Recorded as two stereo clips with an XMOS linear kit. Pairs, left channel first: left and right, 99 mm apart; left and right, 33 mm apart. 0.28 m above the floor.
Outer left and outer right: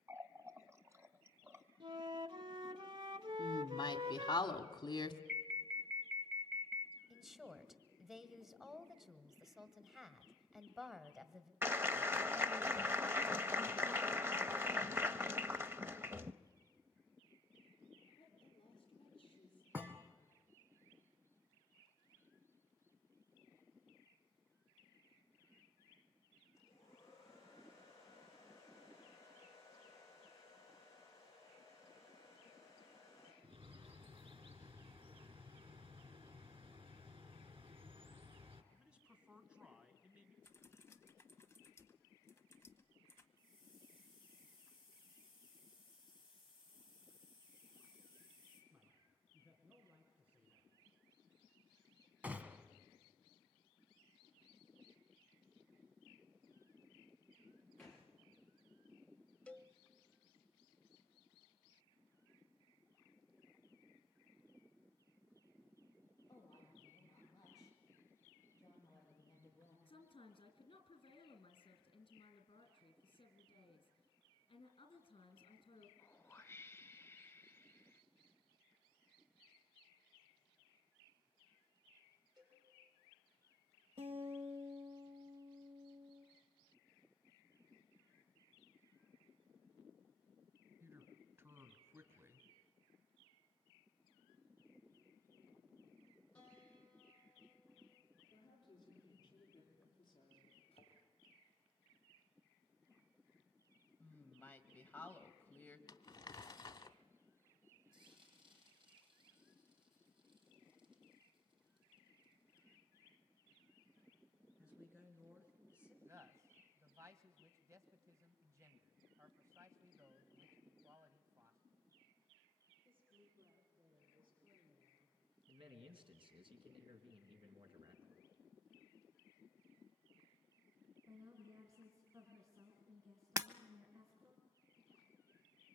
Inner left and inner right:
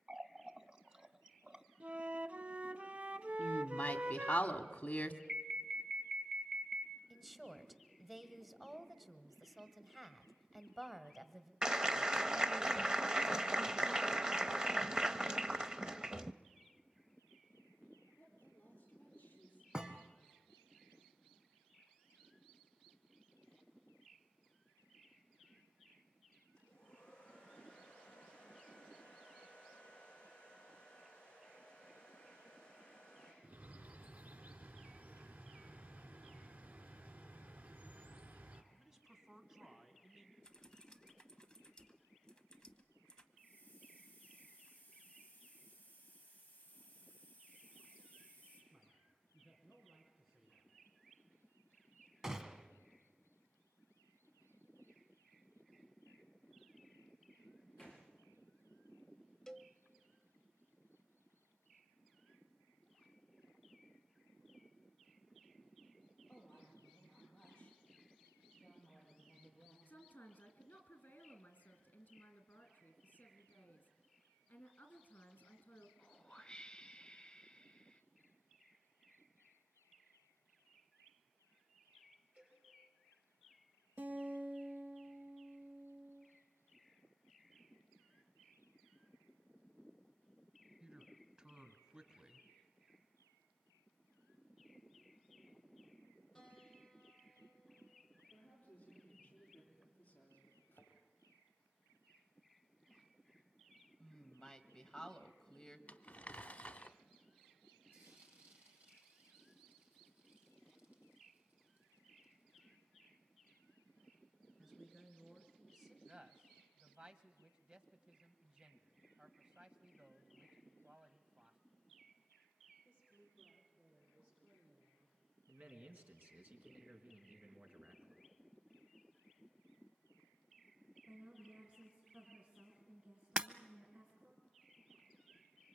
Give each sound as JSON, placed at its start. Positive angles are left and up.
{"t": 0.1, "sound": "a running tap", "side_deg": -25, "distance_m": 1.0}
{"t": 1.8, "sound": "a flute", "side_deg": -50, "distance_m": 0.6}
{"t": 3.4, "sound": "a woman speaking", "side_deg": 55, "distance_m": 1.6}
{"t": 5.3, "sound": "an alarm", "side_deg": -5, "distance_m": 2.5}
{"t": 7.1, "sound": "a woman speaking", "side_deg": -5, "distance_m": 1.2}
{"t": 11.6, "sound": "a clap", "side_deg": -25, "distance_m": 0.7}
{"t": 18.2, "sound": "a woman speaking", "side_deg": 55, "distance_m": 8.0}
{"t": 19.7, "sound": "a thud", "side_deg": -20, "distance_m": 2.0}
{"t": 26.6, "sound": "a hair dryer", "side_deg": 35, "distance_m": 9.5}
{"t": 33.4, "sound": "a bird", "side_deg": -65, "distance_m": 2.0}
{"t": 38.7, "sound": "a man speaking", "side_deg": -10, "distance_m": 2.5}
{"t": 40.4, "sound": "typing on a keyboard", "side_deg": 25, "distance_m": 1.2}
{"t": 43.4, "sound": "a hiss", "side_deg": 50, "distance_m": 6.5}
{"t": 48.7, "sound": "a man speaking", "side_deg": -15, "distance_m": 3.5}
{"t": 52.2, "sound": "a gunshot", "side_deg": -15, "distance_m": 1.3}
{"t": 57.8, "sound": "a gunshot", "side_deg": 10, "distance_m": 5.5}
{"t": 59.5, "sound": "a cowbell", "side_deg": 10, "distance_m": 0.8}
{"t": 66.3, "sound": "a woman speaking", "side_deg": 35, "distance_m": 8.0}
{"t": 69.9, "sound": "a woman speaking", "side_deg": 65, "distance_m": 3.0}
{"t": 76.0, "sound": "a whoosh", "side_deg": 25, "distance_m": 0.9}
{"t": 82.4, "sound": "a cowbell", "side_deg": -45, "distance_m": 7.5}
{"t": 84.0, "sound": "a guitar", "side_deg": -70, "distance_m": 4.0}
{"t": 90.8, "sound": "a man speaking", "side_deg": -30, "distance_m": 2.0}
{"t": 96.3, "sound": "a piano", "side_deg": 15, "distance_m": 8.0}
{"t": 98.3, "sound": "a woman speaking", "side_deg": 45, "distance_m": 7.5}
{"t": 100.7, "sound": "a thud", "side_deg": 70, "distance_m": 4.5}
{"t": 104.0, "sound": "a woman speaking", "side_deg": 20, "distance_m": 1.5}
{"t": 105.9, "sound": "crumpling", "side_deg": 50, "distance_m": 0.9}
{"t": 107.9, "sound": "frying", "side_deg": -55, "distance_m": 9.0}
{"t": 114.6, "sound": "a woman speaking", "side_deg": -10, "distance_m": 4.0}
{"t": 116.0, "sound": "a man speaking", "side_deg": -30, "distance_m": 1.5}
{"t": 122.8, "sound": "a woman speaking", "side_deg": -35, "distance_m": 9.5}
{"t": 125.5, "sound": "a man speaking", "side_deg": -60, "distance_m": 3.5}
{"t": 131.1, "sound": "a woman speaking", "side_deg": -35, "distance_m": 4.5}
{"t": 133.4, "sound": "breaking glass", "side_deg": -35, "distance_m": 0.7}